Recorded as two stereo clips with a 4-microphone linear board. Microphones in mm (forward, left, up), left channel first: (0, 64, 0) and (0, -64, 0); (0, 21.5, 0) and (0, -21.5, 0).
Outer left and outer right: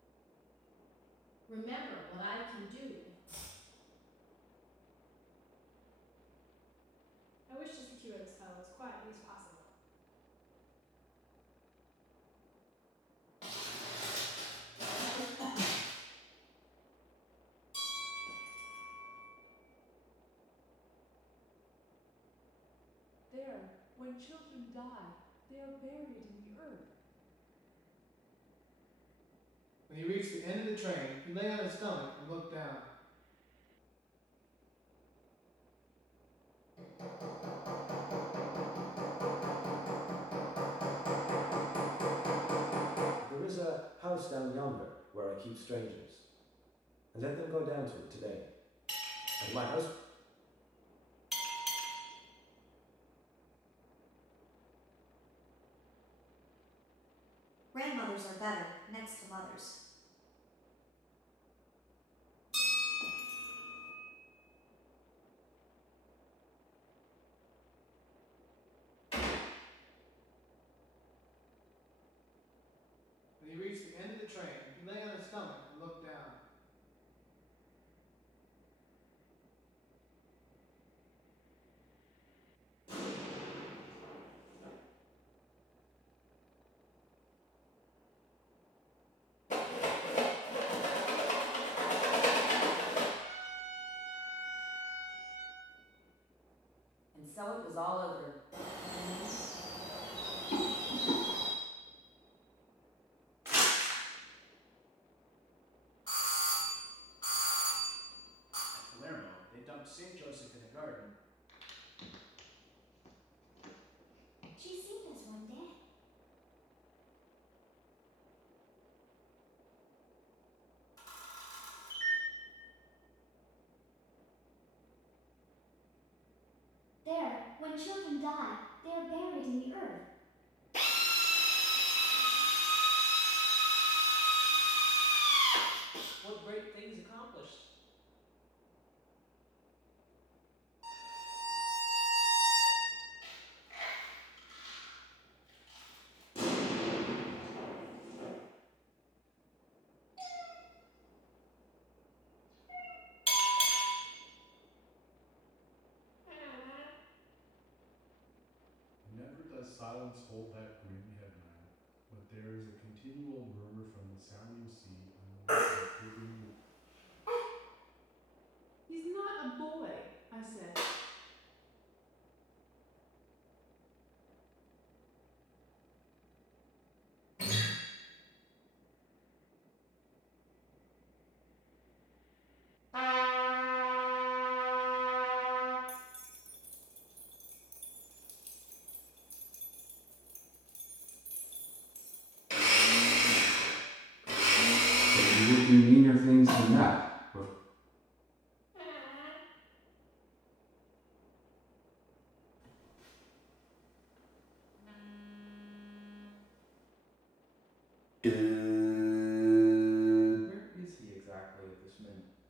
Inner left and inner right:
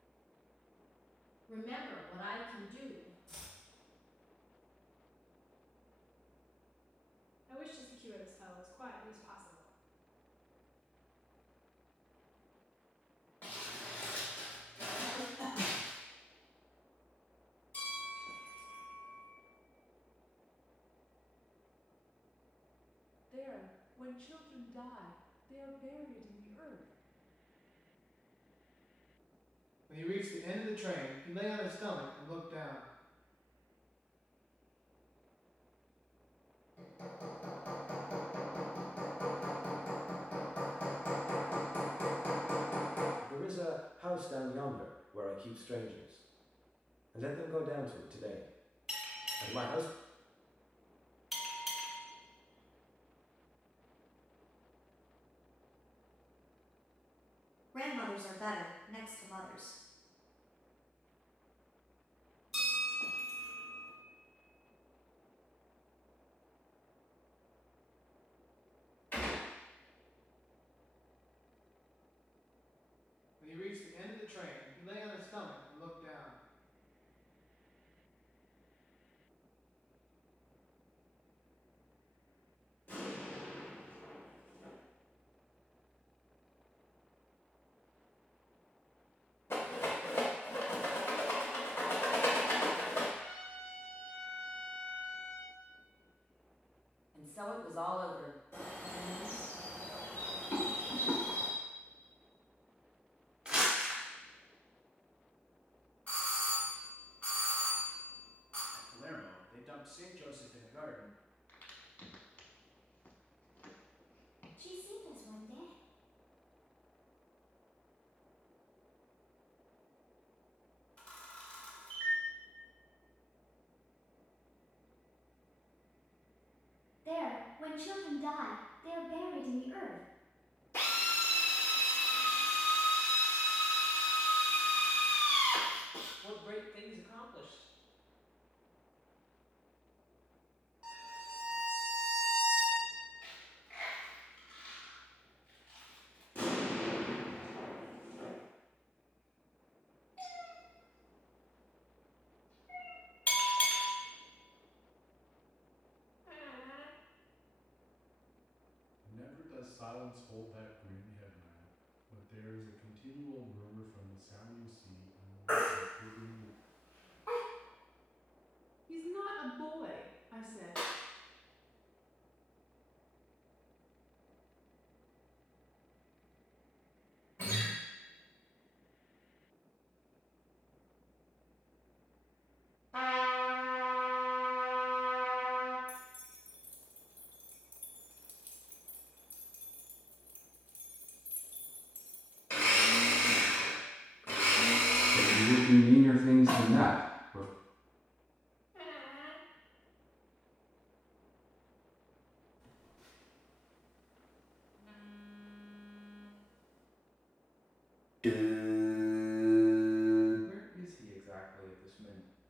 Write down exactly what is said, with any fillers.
Remember what I can do. I wish to secure this fellow as quietly as possible. There, when children die, they are buried in the earth. When he reached the end of the train, he lay on his stomach and looked down. There is a house down yonder where I keep strangers, and let them go down to it today. And my house... Grandmothers are better next to mothers. When he reached the end of the train, he lay on his stomach and looked down. So it was all over. At Palermo, they dumped Saint Joseph in a garden. She's seen this one day. There, when children die, they are buried in the earth. What great things accomplished. Silence hold that grim headland, but there is a continual murmur from the sounding sea and He's not a boy, I said. Meaner things than that. Where is he exactly at this minute?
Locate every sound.
1.5 s a woman speaking: 35° left (ahead or behind), 1.2 m; by 3.2 s 60° left (ahead or behind), 2.5 m
3.3 s chopping: 15° left (ahead or behind), 0.7 m
7.5 s a woman speaking: 25° right (ahead or behind), 1.0 m
13.4 s crumpling: 60° left (ahead or behind), 1.6 m
15.0 s a cough: 50° left (ahead or behind), 1.9 m
17.7 s a bell: 45° left (ahead or behind), 1.8 m
23.3 s a woman speaking: 30° left (ahead or behind), 0.7 m
29.9 s a man speaking: 20° right (ahead or behind), 1.1 m
36.8 s hammering: 40° left (ahead or behind), 0.8 m
43.2 s a man speaking: 25° right (ahead or behind), 0.6 m
48.9 s a bell: 5° right (ahead or behind), 1.1 m
51.3 s a bell: centre (ahead or behind), 0.6 m
57.7 s a woman speaking: 25° left (ahead or behind), 1.2 m
62.5 s a bell: centre (ahead or behind), 1.3 m
69.1 s a gunshot: 45° left (ahead or behind), 1.4 m
73.4 s a man speaking: 25° left (ahead or behind), 1.3 m
82.9 s an explosion: 40° left (ahead or behind), 1.7 m
89.5 s a rattle: 70° left (ahead or behind), 0.7 m
93.2 s a trumpet: 65° left (ahead or behind), 0.8 m
97.1 s a woman speaking: 25° left (ahead or behind), 1.1 m
98.5 s a bird: 75° left (ahead or behind), 1.6 m
100.5 s a rattle: 75° left (ahead or behind), 0.6 m
103.5 s crumpling: 20° right (ahead or behind), 1.0 m
106.1 s a doorbell: 35° left (ahead or behind), 1.3 m
108.7 s a man speaking: 5° right (ahead or behind), 0.8 m
111.5 s a crack: 55° left (ahead or behind), 0.6 m
114.6 s a woman speaking: 60° left (ahead or behind), 1.9 m
121.0 s a camera shutter: 30° left (ahead or behind), 0.8 m
127.0 s a woman speaking: 60° left (ahead or behind), 1.9 m
130.7 s a drill: 70° left (ahead or behind), 0.6 m
136.2 s a woman speaking: 30° left (ahead or behind), 0.9 m
140.8 s a violin: 30° right (ahead or behind), 0.7 m
143.2 s a dropped coin: 30° left (ahead or behind), 1.2 m
146.3 s an explosion: 45° left (ahead or behind), 1.1 m
150.2 s a cat meowing: 40° left (ahead or behind), 1.1 m
153.3 s a bell: 45° left (ahead or behind), 0.6 m
156.2 s a squeak: 75° left (ahead or behind), 0.5 m
159.0 s a man speaking: 5° right (ahead or behind), 1.4 m
165.5 s a baby crying: 65° left (ahead or behind), 1.3 m
168.9 s a woman speaking: 20° right (ahead or behind), 1.2 m
170.8 s a clap: 25° left (ahead or behind), 0.9 m
177.4 s a guitar: 70° left (ahead or behind), 1.2 m
182.9 s a trumpet: 30° left (ahead or behind), 0.9 m
185.9 s keys jangling: 50° right (ahead or behind), 0.5 m
192.5 s a blender: 65° left (ahead or behind), 0.9 m
195.1 s a man speaking: 25° right (ahead or behind), 0.9 m
196.5 s a splash: 70° left (ahead or behind), 1.3 m
198.7 s a squeak: 45° left (ahead or behind), 0.7 m
202.6 s a phone buzzing: 5° left (ahead or behind), 0.7 m
208.2 s singing: 20° left (ahead or behind), 0.6 m
210.4 s a man speaking: 15° right (ahead or behind), 0.9 m